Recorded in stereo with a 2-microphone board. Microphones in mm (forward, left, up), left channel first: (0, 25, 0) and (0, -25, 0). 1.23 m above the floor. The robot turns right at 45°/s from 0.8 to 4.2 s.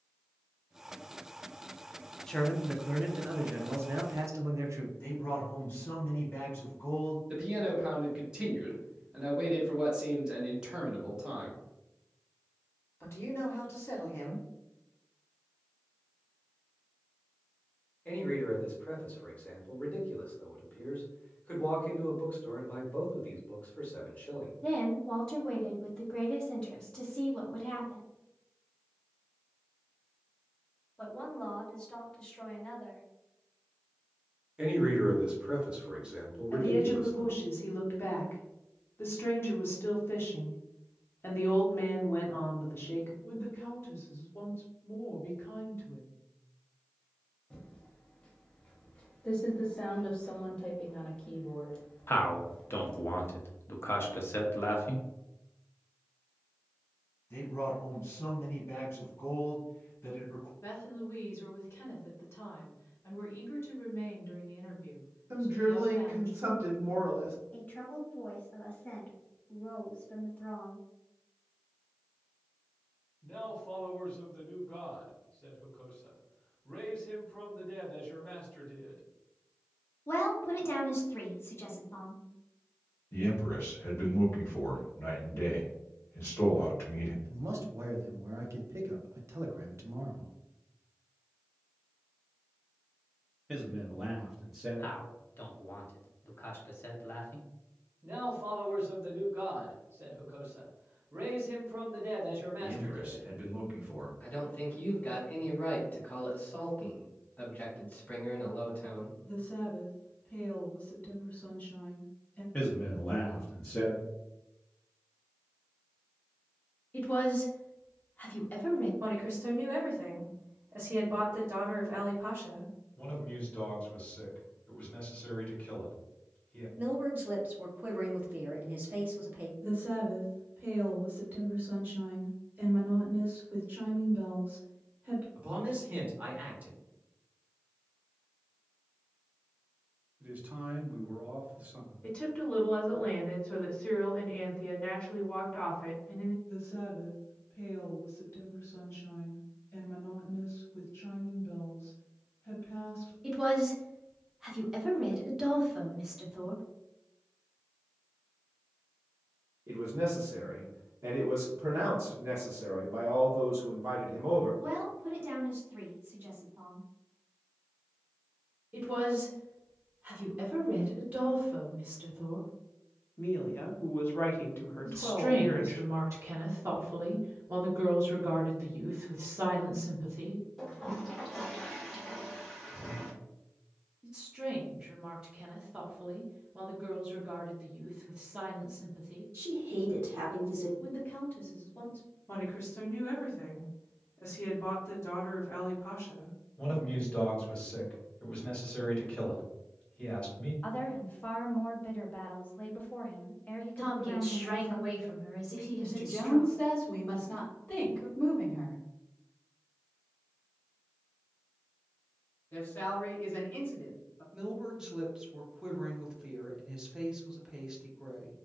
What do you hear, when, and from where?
2.3 s a man speaking: 170° left, 0.5 m; by 4.9 s 105° right, 0.5 m
5.0 s a man speaking: 50° left (ahead or behind), 1.3 m
7.3 s a man speaking: 15° right (ahead or behind), 1.1 m
13.0 s a man speaking: 60° left (ahead or behind), 1.0 m
18.1 s a man speaking: 30° left (ahead or behind), 0.9 m
24.6 s a woman speaking: 20° left (ahead or behind), 0.6 m
31.0 s a woman speaking: 15° left (ahead or behind), 1.0 m
34.6 s a man speaking: 20° right (ahead or behind), 0.8 m
36.5 s a woman speaking: 50° left (ahead or behind), 0.8 m
43.2 s a woman speaking: 55° left (ahead or behind), 0.8 m
47.5 s typing on a keyboard: 20° left (ahead or behind), 0.7 m
52.1 s a man speaking: 50° left (ahead or behind), 0.6 m
57.3 s a man speaking: 55° left (ahead or behind), 1.3 m
60.6 s a woman speaking: 60° left (ahead or behind), 0.9 m
65.3 s a woman speaking: 65° right (ahead or behind), 0.9 m
67.5 s a woman speaking: 30° left (ahead or behind), 1.3 m
73.2 s a man speaking: 30° left (ahead or behind), 1.4 m
80.1 s a woman speaking: 55° left (ahead or behind), 0.6 m
83.1 s a man speaking: 60° left (ahead or behind), 0.9 m
87.2 s a man speaking: 70° right (ahead or behind), 0.5 m
93.5 s a man speaking: 5° right (ahead or behind), 0.5 m
94.8 s a man speaking: 50° left (ahead or behind), 0.7 m
98.0 s a man speaking: 45° right (ahead or behind), 1.2 m
102.6 s a man speaking: 30° right (ahead or behind), 0.9 m
104.2 s a man speaking: 35° left (ahead or behind), 1.3 m
109.2 s a woman speaking: 30° left (ahead or behind), 1.4 m
112.5 s a man speaking: 20° left (ahead or behind), 0.7 m
116.9 s a woman speaking: 35° left (ahead or behind), 0.7 m
119.0 s a woman speaking: 55° right (ahead or behind), 0.9 m
123.0 s a man speaking: 25° left (ahead or behind), 1.2 m
126.8 s a woman speaking: 35° right (ahead or behind), 0.6 m
129.6 s a woman speaking: 30° right (ahead or behind), 1.0 m
135.3 s a man speaking: 30° right (ahead or behind), 1.0 m
140.2 s a man speaking: 30° right (ahead or behind), 0.6 m
142.0 s a woman speaking: 20° left (ahead or behind), 1.3 m
146.4 s a woman speaking: 65° left (ahead or behind), 1.0 m
153.2 s a woman speaking: 10° right (ahead or behind), 0.7 m
159.7 s a man speaking: 80° right, 0.6 m
164.6 s a woman speaking: 50° right (ahead or behind), 1.3 m
168.7 s a woman speaking: 30° right (ahead or behind), 0.9 m
173.2 s a woman speaking: 50° left (ahead or behind), 0.6 m
174.8 s a woman speaking: 75° right (ahead or behind), 0.6 m
180.6 s a toilet flushing: 5° left (ahead or behind), 0.9 m
184.0 s a woman speaking: 15° right (ahead or behind), 0.6 m
189.3 s a woman speaking: 55° right (ahead or behind), 0.8 m
190.8 s a woman speaking: 40° left (ahead or behind), 0.7 m
192.3 s a woman speaking: 60° left (ahead or behind), 0.8 m
196.6 s a man speaking: 30° left (ahead or behind), 1.2 m
200.6 s a woman speaking: 35° left (ahead or behind), 0.6 m
203.8 s a woman speaking: centre (ahead or behind), 0.9 m
205.8 s a woman speaking: 25° left (ahead or behind), 1.0 m
212.5 s a man speaking: 35° left (ahead or behind), 1.2 m
214.3 s a woman speaking: 15° right (ahead or behind), 0.6 m